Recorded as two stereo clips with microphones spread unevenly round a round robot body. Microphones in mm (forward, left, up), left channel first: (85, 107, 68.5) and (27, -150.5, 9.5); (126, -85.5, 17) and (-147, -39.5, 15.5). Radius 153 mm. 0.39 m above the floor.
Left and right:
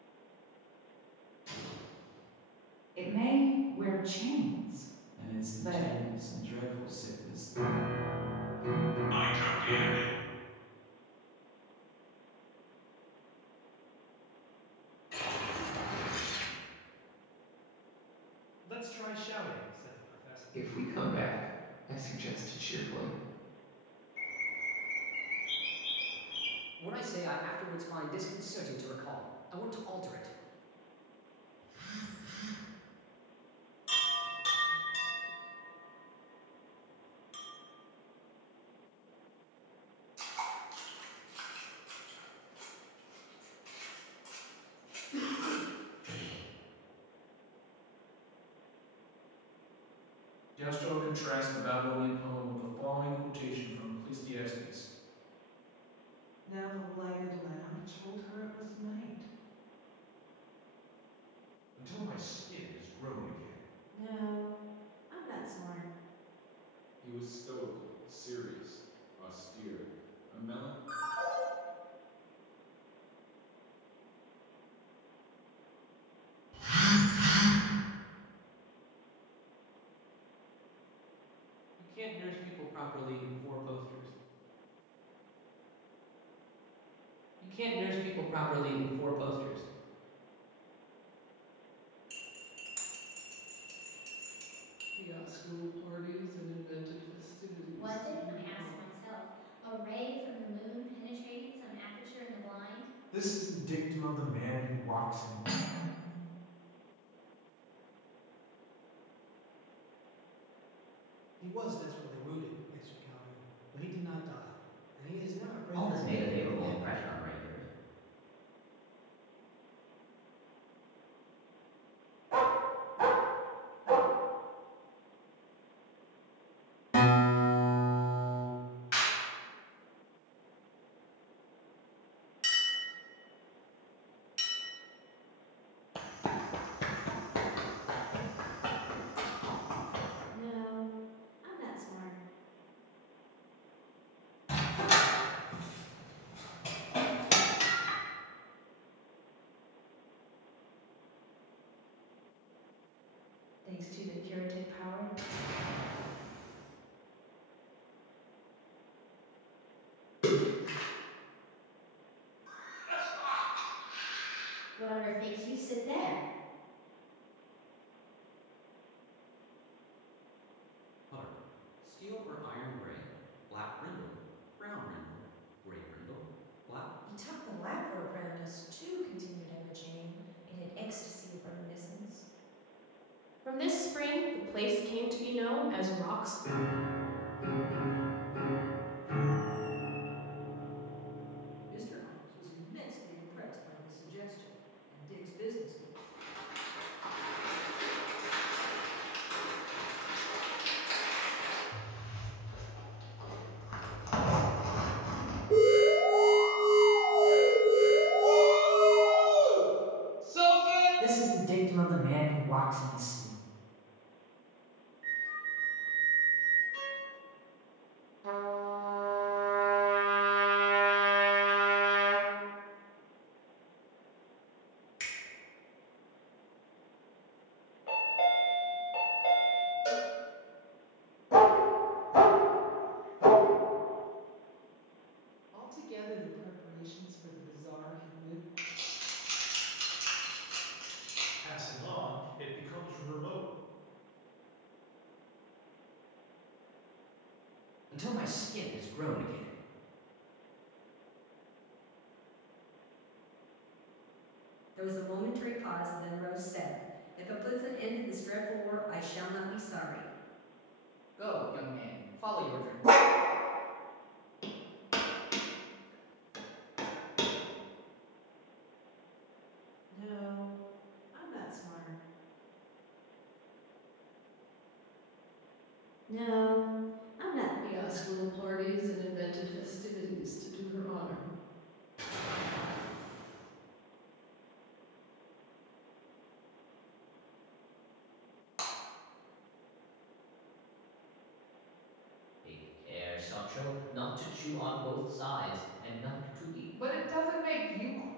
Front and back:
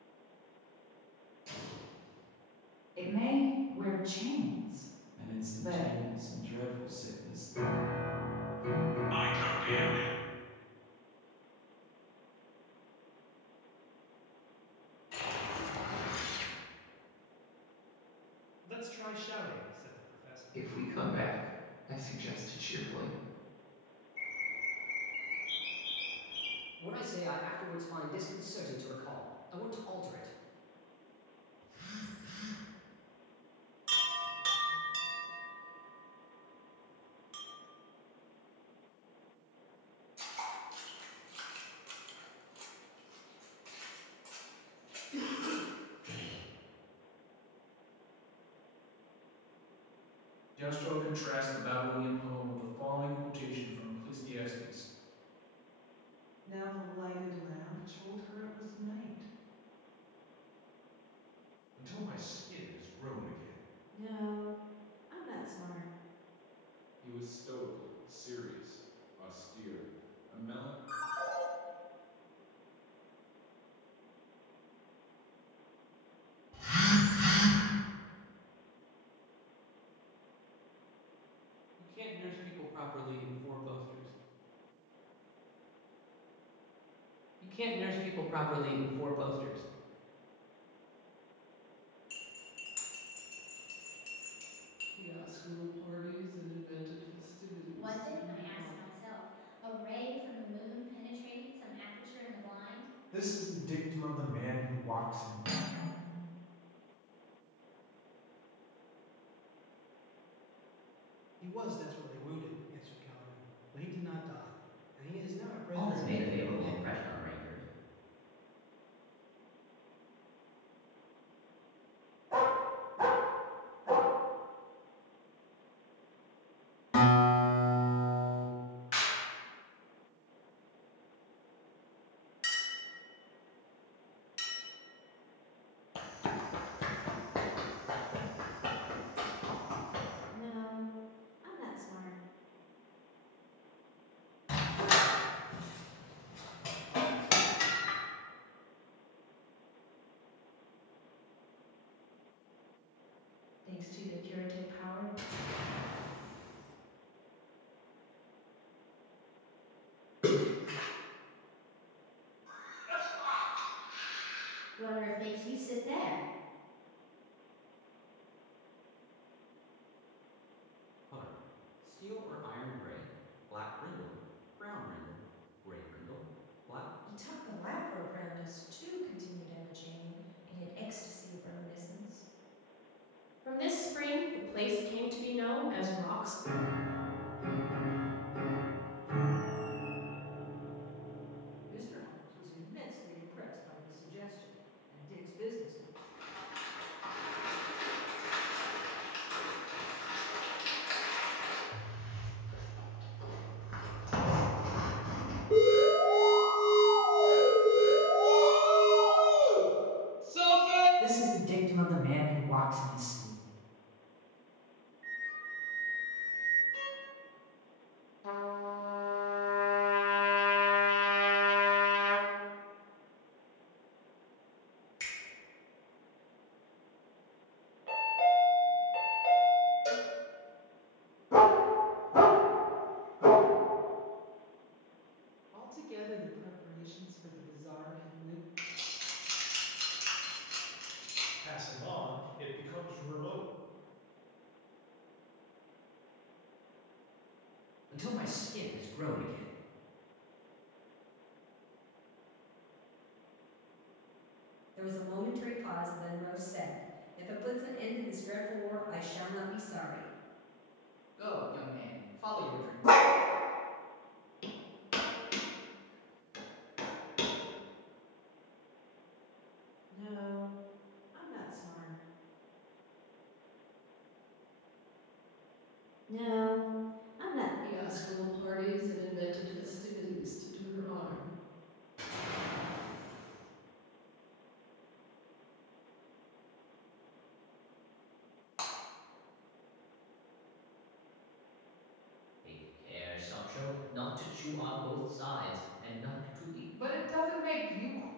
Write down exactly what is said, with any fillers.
It may wear chains, and but instantaneous and dreadful sickness. Mitopian. Let's try shouting, said the professor. If we come back, I suggested cheerfully. What I say I afterwards find disconcerting to recall. I want to alter it. Jastrow contrasts the Babylonian poem with the following quotation from Ecclesiastes. Now the lighted lamp told her it was night. Until my skin has grown again. No, I'm not smart. He was stoical, serious, austere, a melan... You can't nurse people properly in four posters. You can't nurse people properly in four posters. He got school parties and invented festivities. Was it, I asked myself, a ray from the moon penetrating some aperture in the blind? This is the dictum of the man who walks in black. He was desperately wounded, answered Calvin, but he did not die, and he is now a prisoner. All this made a favorable impression on Rayford. No, I'm not smart. Thanks to the Puritan power. What on earth makes you sit there? Color. Steel or iron gray, black brindle, brown brindle, gray brindle, black. He tucked the lap rope round us too, continued Emma Jane, in an ecstasy of reminiscence. From this spring, the place came to be known as Rocks. Mister Holmes was immensely impressed by this suggestion, and Dick's business... This is the dictum of the man who walks in his sleep. Altogether, the preparations for the bazaar had moved. Passing on, it becomes remote. Until my skin has grown again. There was a momentary pause, and then Rose said, "If it puts an end to this dreadful war, I shall not be sorry." Go, young man. Follow your dream. No, I'm not smart. No, I'm not. He got school parties and invented festivities to do her honor. Take care, Sancho, not to chew on both sides, and not to eat. But it doesn't make you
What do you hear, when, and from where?
1.5 s an explosion: 125° left, 1.7 m
3.0 s a woman speaking: 125° right, 1.7 m
5.2 s a man speaking: 165° right, 1.5 m
7.5 s a piano: 90° right, 1.5 m
9.1 s whispering: 85° left, 0.8 m
15.1 s a whoosh: 20° left, 0.5 m
18.6 s a man speaking: 155° left, 0.8 m
20.5 s a woman speaking: 15° left, 1.2 m
24.2 s a bird: 25° left, 0.6 m
26.8 s a man speaking: 50° right, 0.8 m
31.6 s a phone buzzing: 125° right, 1.4 m
33.9 s a chime: 150° left, 0.5 m
40.2 s footsteps: 120° right, 1.2 m; by 46.1 s 110° left, 2 m
45.1 s a cough: 130° left, 1.7 m
50.6 s a man speaking: 15° right, 1.9 m
56.5 s a woman speaking: 100° left, 1.9 m
61.8 s a man speaking: 175° left, 1.0 m
63.9 s a woman speaking: 105° right, 1.0 m
67.0 s a man speaking: 150° right, 1.2 m
70.9 s a ringtone: 65° right, 1.1 m
76.5 s a phone buzzing: 110° right, 1.9 m
81.8 s a man speaking: 165° right, 0.8 m
87.4 s a man speaking: 95° right, 1.1 m
92.1 s cutlery clinking: 15° right, 1.4 m
95.0 s a woman speaking: 110° left, 1.5 m
97.7 s a woman speaking: 110° left, 1.8 m
103.1 s a man speaking: 75° left, 1.2 m
105.5 s cutlery clinking: 175° left, 0.7 m
111.4 s a man speaking: 110° right, 0.8 m
115.7 s a man speaking: 160° left, 1.2 m
122.3 s a dog barking: 110° right, 0.8 m
126.9 s a guitar: 10° left, 1.2 m
128.9 s a clap: 60° left, 1.7 m
132.4 s a clink: 55° right, 1.2 m
135.9 s running footsteps: 5° right, 0.6 m; by 140.2 s 110° left, 1.9 m
140.3 s a woman speaking: 115° right, 1.2 m
144.5 s a dog barking: 10° left, 0.7 m
147.3 s crumpling: 5° left, 0.7 m
153.7 s a woman speaking: 40° right, 1.1 m
155.2 s an explosion: 110° right, 1.7 m
160.2 s a splash: 90° left, 1.0 m
162.5 s a cough: 20° left, 1.2 m
164.8 s a woman speaking: straight behind, 1.9 m
171.1 s a man speaking: 55° left, 0.8 m
177.1 s a woman speaking: 45° right, 1.7 m
183.4 s a woman speaking: 30° right, 1.1 m
186.4 s a piano: 95° left, 1.2 m
191.7 s a woman speaking: 70° left, 0.9 m
195.9 s a rattle: 35° left, 1.5 m
201.7 s a zipper: 85° left, 0.9 m
205.5 s an alarm: 25° right, 1.6 m
208.2 s a shout: 140° right, 0.9 m
211.0 s a man speaking: 150° right, 0.9 m
215.0 s a flute: 130° right, 0.5 m
216.7 s a violin: 35° left, 1.5 m
218.2 s a trumpet: 50° right, 0.6 m
225.0 s a finger snap: 60° left, 0.9 m
227.9 s a chime: 120° left, 0.8 m
229.8 s a cowbell: 135° right, 1.7 m
231.3 s a dog barking: 70° left, 0.9 m
235.5 s a woman speaking: 115° right, 0.9 m
238.6 s keys jangling: 150° right, 0.8 m
241.4 s a man speaking: 45° left, 1.2 m
247.9 s a man speaking: 40° right, 1.1 m
254.8 s a woman speaking: 110° left, 1.1 m
261.2 s a man speaking: 15° right, 1.2 m
262.8 s a dog barking: 40° right, 0.8 m
264.4 s hammering: 15° right, 0.7 m
269.9 s a woman speaking: 55° left, 1.7 m
276.1 s a woman speaking: 125° left, 0.9 m
277.6 s a woman speaking: straight behind, 1.4 m
282.0 s an explosion: 145° left, 1.4 m
288.6 s breaking glass: 30° left, 1.4 m
292.4 s a man speaking: 150° right, 1.1 m
296.7 s a woman speaking: 155° left, 1.9 m